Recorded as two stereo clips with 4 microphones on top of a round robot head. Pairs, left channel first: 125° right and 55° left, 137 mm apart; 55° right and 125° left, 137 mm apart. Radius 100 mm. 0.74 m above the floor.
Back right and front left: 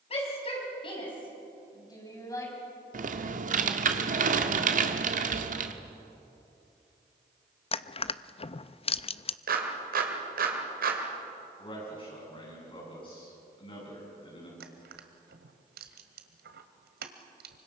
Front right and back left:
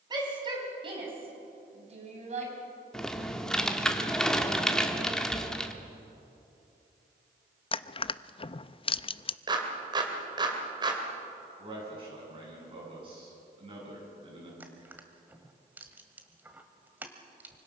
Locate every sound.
0.1 s a shout: 175° right, 5.5 m; by 2.5 s 165° left, 5 m
2.9 s typing on a keyboard: 30° left, 1.4 m
7.7 s crushing: 95° right, 0.6 m
9.5 s a clap: 65° left, 3 m
11.6 s a man speaking: straight behind, 8.5 m
14.6 s crushing: 45° left, 1.4 m